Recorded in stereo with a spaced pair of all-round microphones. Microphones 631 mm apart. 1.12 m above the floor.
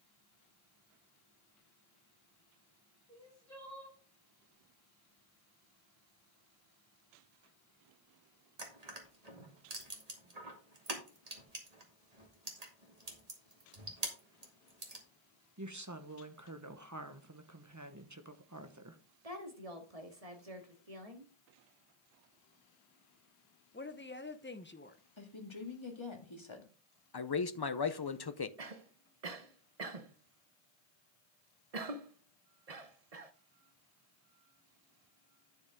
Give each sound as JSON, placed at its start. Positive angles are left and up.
{"t": 3.1, "sound": "crying", "side_deg": -75, "distance_m": 3.0}
{"t": 8.6, "sound": "crushing", "side_deg": -80, "distance_m": 2.0}
{"t": 15.6, "sound": "a woman speaking", "side_deg": -30, "distance_m": 1.1}
{"t": 19.2, "sound": "a woman speaking", "side_deg": -70, "distance_m": 1.9}
{"t": 23.7, "sound": "a woman speaking", "side_deg": 20, "distance_m": 0.8}
{"t": 25.2, "sound": "a woman speaking", "side_deg": 45, "distance_m": 2.0}
{"t": 27.1, "sound": "a man speaking", "side_deg": 40, "distance_m": 0.7}
{"t": 28.6, "sound": "a cough", "side_deg": -65, "distance_m": 1.0}